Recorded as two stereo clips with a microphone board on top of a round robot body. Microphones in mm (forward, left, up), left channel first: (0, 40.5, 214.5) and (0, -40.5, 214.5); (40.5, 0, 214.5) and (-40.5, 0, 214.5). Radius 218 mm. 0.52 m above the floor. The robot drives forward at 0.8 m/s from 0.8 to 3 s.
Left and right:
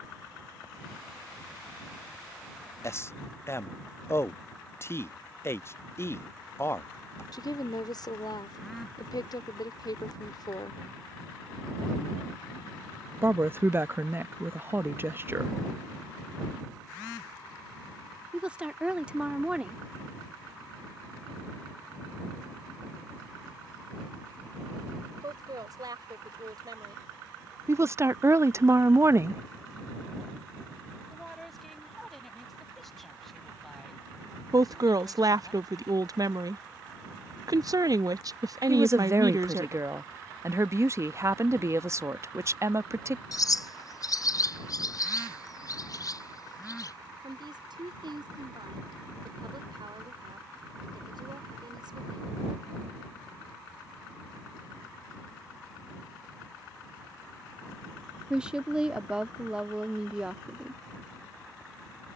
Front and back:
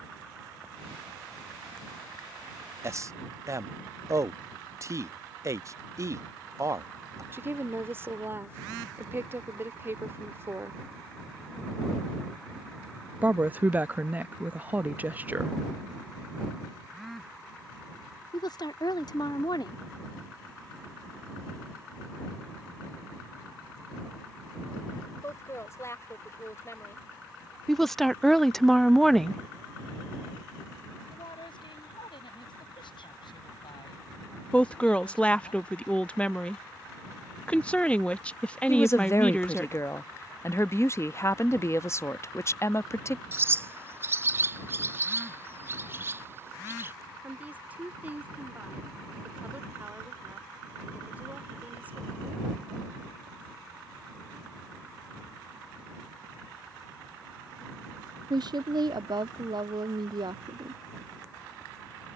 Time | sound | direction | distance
2.8 | a man speaking | 135° left | ?
7.3 | a woman speaking | 120° left | ?
13.2 | a woman speaking | 125° right | ?
18.3 | a woman speaking | 15° right | ?
25.2 | a woman speaking | 55° right | ?
27.7 | a woman speaking | 85° right | ?
31.1 | a woman speaking | straight ahead | ?
34.5 | a woman speaking | 70° right | ?
38.7 | a woman speaking | 45° right | ?
43.3 | a bird | 125° left | ?
47.2 | a woman speaking | 110° right | ?
58.3 | a woman speaking | 170° right | ?